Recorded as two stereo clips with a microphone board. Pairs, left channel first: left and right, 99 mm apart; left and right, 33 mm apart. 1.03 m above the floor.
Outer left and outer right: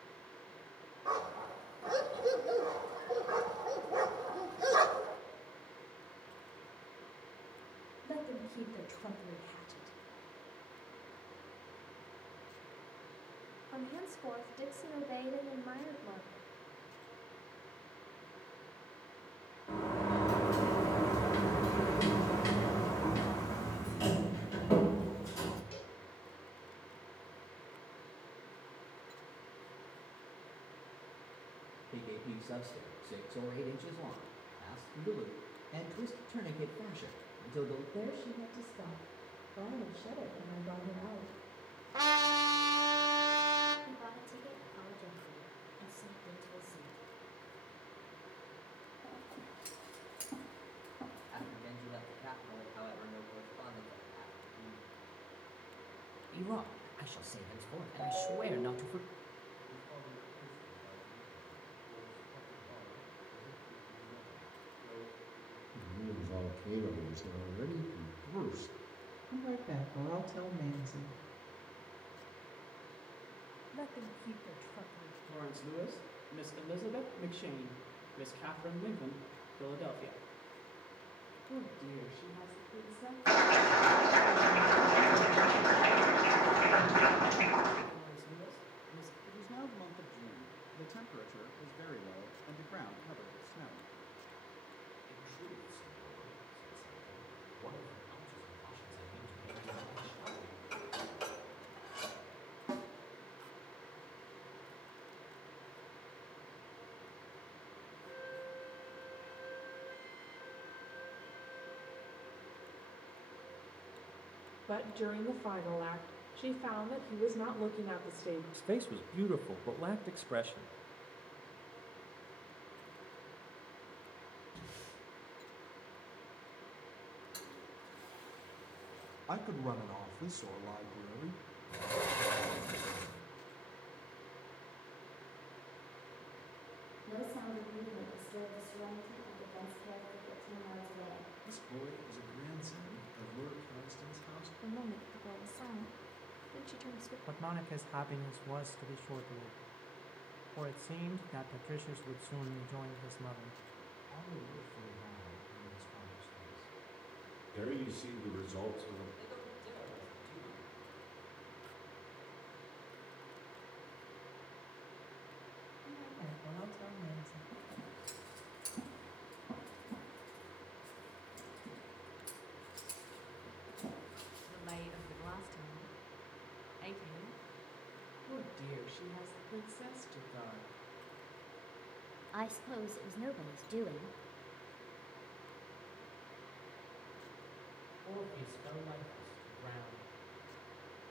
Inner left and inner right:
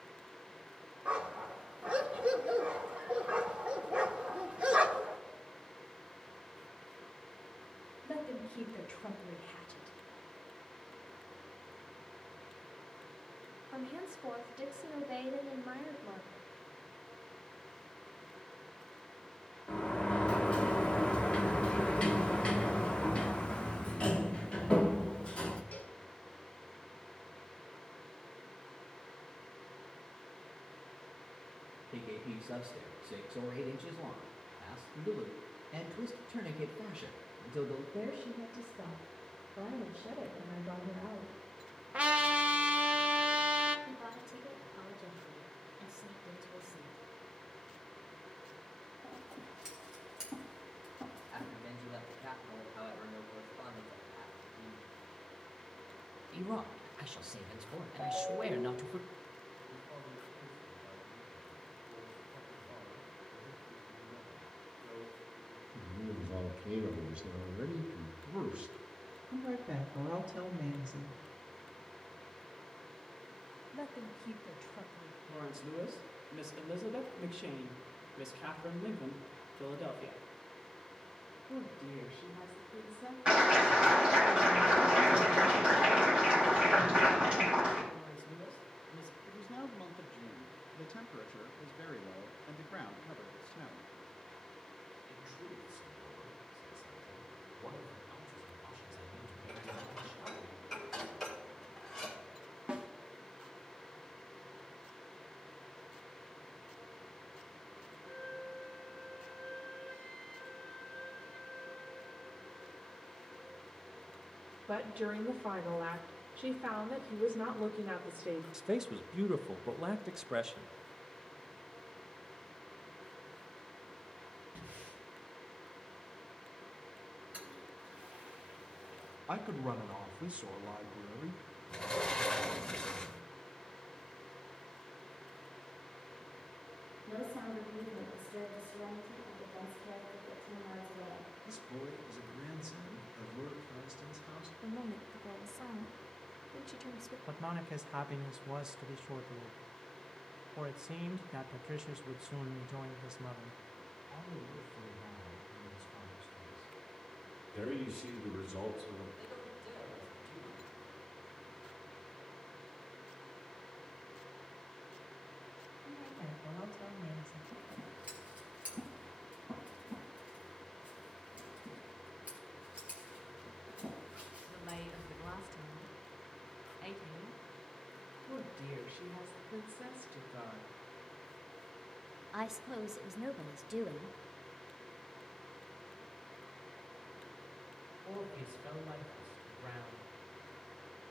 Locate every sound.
1.1 s a dog barking: 40° right (ahead or behind), 0.7 m
8.1 s a woman speaking: 35° left (ahead or behind), 1.4 m
13.7 s a woman speaking: 30° right (ahead or behind), 0.8 m
19.7 s a sliding door: 30° left (ahead or behind), 1.3 m
25.7 s a cowbell: 70° left (ahead or behind), 0.9 m
31.9 s a man speaking: 30° right (ahead or behind), 1.1 m
37.9 s a woman speaking: 55° right (ahead or behind), 1.9 m
41.9 s a trumpet: 40° right (ahead or behind), 0.7 m
43.9 s a woman speaking: 20° right (ahead or behind), 0.9 m
49.0 s scissors: 15° right (ahead or behind), 3 m
51.3 s a man speaking: 15° right (ahead or behind), 2 m
56.3 s a man speaking: 25° right (ahead or behind), 0.8 m
58.0 s a ringtone: 90° right, 1.6 m
59.6 s a man speaking: 60° right (ahead or behind), 1.9 m
65.7 s a man speaking: 35° right (ahead or behind), 1.2 m
69.3 s a woman speaking: 60° right (ahead or behind), 1.4 m
73.7 s a woman speaking: 20° left (ahead or behind), 0.6 m
75.3 s a woman speaking: 15° right (ahead or behind), 2.0 m
81.5 s a woman speaking: 5° right (ahead or behind), 2.0 m
83.2 s a clap: 35° right (ahead or behind), 4.5 m
87.9 s a woman speaking: 35° left (ahead or behind), 1.9 m
89.3 s a man speaking: 30° left (ahead or behind), 0.6 m
95.1 s a man speaking: 20° right (ahead or behind), 3.5 m
99.5 s dishes clattering: centre (ahead or behind), 3.5 m
102.7 s a snare drum: 35° right (ahead or behind), 0.8 m
108.0 s a flute: 30° left (ahead or behind), 1.9 m
114.7 s a woman speaking: 70° right (ahead or behind), 1.5 m
118.5 s a man speaking: 20° right (ahead or behind), 0.5 m
124.5 s breathing: 60° right (ahead or behind), 3.5 m
127.3 s a toilet flushing: 55° right (ahead or behind), 1.8 m
129.3 s a man speaking: 40° right (ahead or behind), 0.7 m
131.7 s a sliding door: 20° left (ahead or behind), 0.7 m
137.1 s a woman speaking: 45° right (ahead or behind), 5 m
141.4 s a man speaking: 20° right (ahead or behind), 1.9 m
144.6 s a woman speaking: 10° left (ahead or behind), 0.6 m
147.3 s a man speaking: 20° right (ahead or behind), 0.5 m
154.1 s a man speaking: 5° left (ahead or behind), 2.5 m
157.5 s a man speaking: 10° right (ahead or behind), 3 m
159.2 s a man speaking: centre (ahead or behind), 5 m
165.8 s a woman speaking: 25° left (ahead or behind), 2 m
167.5 s scissors: 45° right (ahead or behind), 3.5 m
174.5 s a woman speaking: centre (ahead or behind), 1.0 m
178.3 s a woman speaking: 85° right, 1.7 m
182.3 s a woman speaking: 10° right (ahead or behind), 0.5 m
188.1 s a man speaking: 85° right, 2.5 m